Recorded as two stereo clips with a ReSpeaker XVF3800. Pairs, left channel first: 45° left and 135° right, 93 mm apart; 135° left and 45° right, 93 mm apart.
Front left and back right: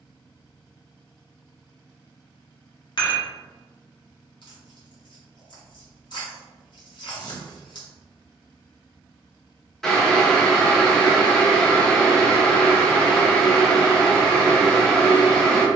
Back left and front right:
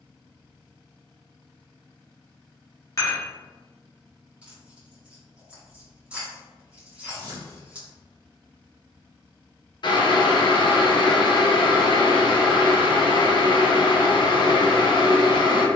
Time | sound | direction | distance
3.0 | dishes clattering | 80° left | 1.5 m
4.4 | tearing paper | 30° left | 1.8 m
7.0 | a whoosh | straight ahead | 1.7 m
9.8 | boiling | 130° left | 0.8 m